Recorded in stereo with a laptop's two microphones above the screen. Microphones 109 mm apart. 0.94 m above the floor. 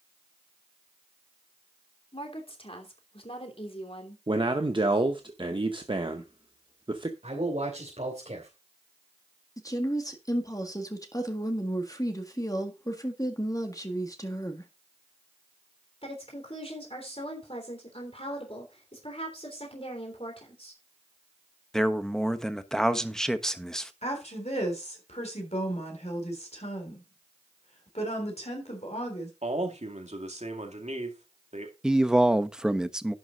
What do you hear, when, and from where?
2.1 s a woman speaking: 55° left (ahead or behind), 3 m
4.3 s a man speaking: 45° right (ahead or behind), 0.7 m
7.2 s a man speaking: 75° right (ahead or behind), 3 m
9.6 s a woman speaking: 30° left (ahead or behind), 1.7 m
16.0 s a woman speaking: 55° left (ahead or behind), 3.5 m
21.7 s a man speaking: 5° left (ahead or behind), 1.2 m
24.0 s a woman speaking: 65° left (ahead or behind), 3.5 m
29.4 s a man speaking: 70° right (ahead or behind), 2.5 m
31.8 s a man speaking: 5° right (ahead or behind), 0.8 m